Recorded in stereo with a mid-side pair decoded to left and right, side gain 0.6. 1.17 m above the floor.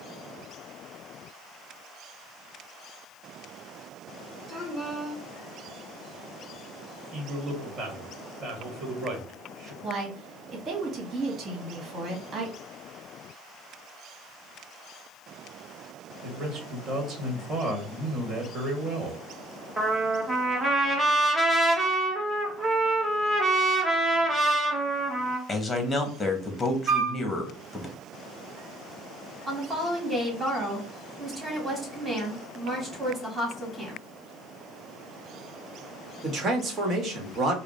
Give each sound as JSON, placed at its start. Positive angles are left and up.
{"t": 4.5, "sound": "a woman speaking", "azimuth_deg": -20, "distance_m": 2.5}
{"t": 7.1, "sound": "a man speaking", "azimuth_deg": -35, "distance_m": 1.9}
{"t": 9.8, "sound": "a woman speaking", "azimuth_deg": -40, "distance_m": 1.9}
{"t": 16.2, "sound": "a man speaking", "azimuth_deg": -30, "distance_m": 2.0}
{"t": 19.8, "sound": "a trumpet", "azimuth_deg": -20, "distance_m": 1.4}
{"t": 25.5, "sound": "a man speaking", "azimuth_deg": 15, "distance_m": 1.6}
{"t": 26.9, "sound": "a flute", "azimuth_deg": -65, "distance_m": 0.9}
{"t": 29.5, "sound": "a woman speaking", "azimuth_deg": -20, "distance_m": 3.0}
{"t": 36.2, "sound": "a man speaking", "azimuth_deg": -40, "distance_m": 1.6}